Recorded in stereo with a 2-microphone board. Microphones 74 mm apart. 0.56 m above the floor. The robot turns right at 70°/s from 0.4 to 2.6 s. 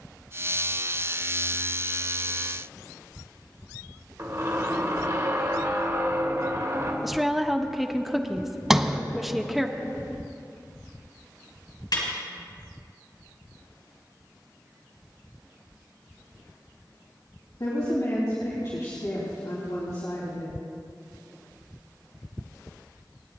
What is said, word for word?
Estrella held the cake and cookies, which she had cared for. There was a man's picture stamped on one side of it.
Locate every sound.
4.2 s a squeak: 45° right (ahead or behind), 1.5 m
7.0 s a woman speaking: centre (ahead or behind), 0.7 m
8.7 s a sliding door: 5° right (ahead or behind), 0.8 m
11.9 s a snare drum: 70° left (ahead or behind), 3.5 m
17.6 s a woman speaking: 55° left (ahead or behind), 3 m